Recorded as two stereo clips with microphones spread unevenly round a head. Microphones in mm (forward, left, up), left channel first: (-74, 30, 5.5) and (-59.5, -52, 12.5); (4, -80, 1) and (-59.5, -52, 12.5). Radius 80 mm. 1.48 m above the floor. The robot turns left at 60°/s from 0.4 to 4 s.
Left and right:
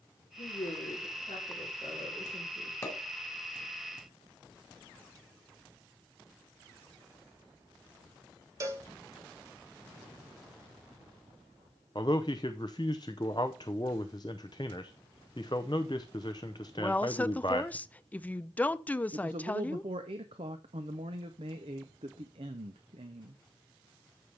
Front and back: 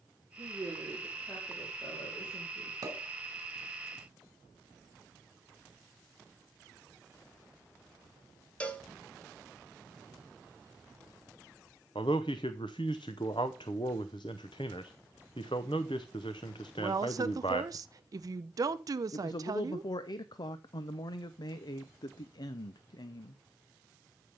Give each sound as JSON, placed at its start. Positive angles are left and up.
{"t": 0.4, "sound": "a woman speaking", "azimuth_deg": 125, "distance_m": 3.0}
{"t": 2.8, "sound": "a pop", "azimuth_deg": 155, "distance_m": 2.5}
{"t": 8.6, "sound": "a cowbell", "azimuth_deg": -100, "distance_m": 1.2}
{"t": 11.9, "sound": "a man speaking", "azimuth_deg": 35, "distance_m": 0.6}
{"t": 16.8, "sound": "a woman speaking", "azimuth_deg": 175, "distance_m": 0.6}
{"t": 19.1, "sound": "a man speaking", "azimuth_deg": -50, "distance_m": 0.6}